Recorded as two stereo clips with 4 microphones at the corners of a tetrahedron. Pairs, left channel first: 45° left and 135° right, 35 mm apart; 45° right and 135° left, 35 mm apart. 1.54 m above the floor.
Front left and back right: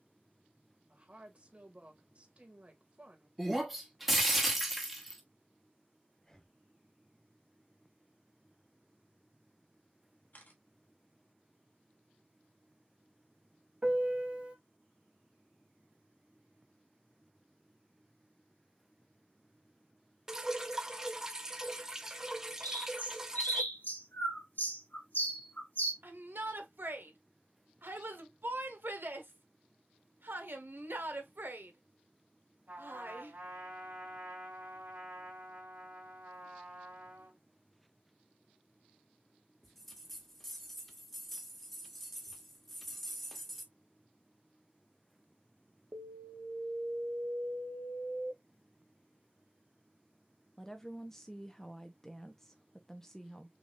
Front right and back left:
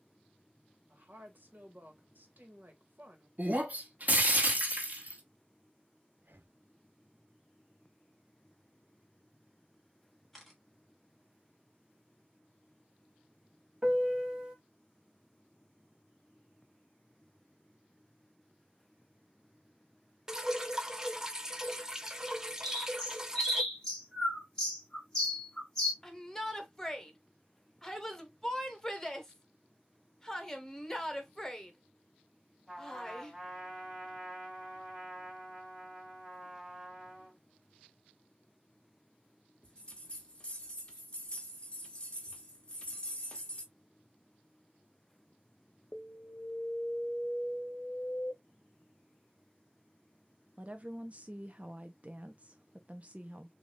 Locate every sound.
0.9 s a woman speaking: 170° left, 1.8 m
3.4 s breaking glass: 135° left, 1.3 m
6.2 s breathing: 120° left, 0.6 m
10.3 s a camera shutter: 35° left, 1.4 m
13.8 s a piano: 165° right, 1.0 m
20.3 s dripping: straight behind, 0.6 m
22.6 s a bird: 30° left, 2.5 m
26.0 s a shout: 125° right, 1.3 m
32.7 s a trumpet: 140° right, 3 m
39.6 s a bell: 30° right, 1.1 m
45.9 s an alarm: 105° right, 0.6 m
50.6 s a woman speaking: 115° left, 0.5 m